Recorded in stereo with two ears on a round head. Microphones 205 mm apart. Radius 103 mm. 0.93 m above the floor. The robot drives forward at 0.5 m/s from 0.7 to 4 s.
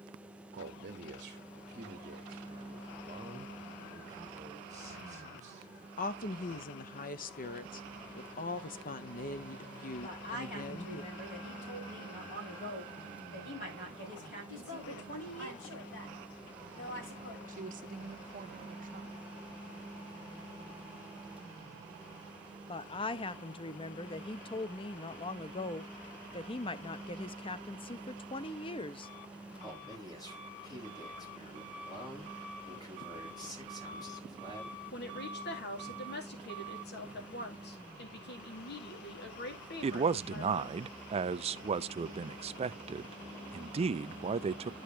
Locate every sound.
0.5 s a man speaking: 40° right (ahead or behind), 1.1 m; by 5.9 s 20° right (ahead or behind), 2.5 m
6.0 s a woman speaking: 40° left (ahead or behind), 0.8 m
10.0 s a woman speaking: 35° left (ahead or behind), 9.5 m
14.5 s a woman speaking: 60° left (ahead or behind), 5 m
17.5 s a woman speaking: 35° right (ahead or behind), 0.8 m
22.7 s a woman speaking: 25° left (ahead or behind), 0.5 m
29.6 s a man speaking: 20° left (ahead or behind), 5 m
34.9 s a woman speaking: 50° left (ahead or behind), 2 m
39.8 s a man speaking: 25° right (ahead or behind), 0.5 m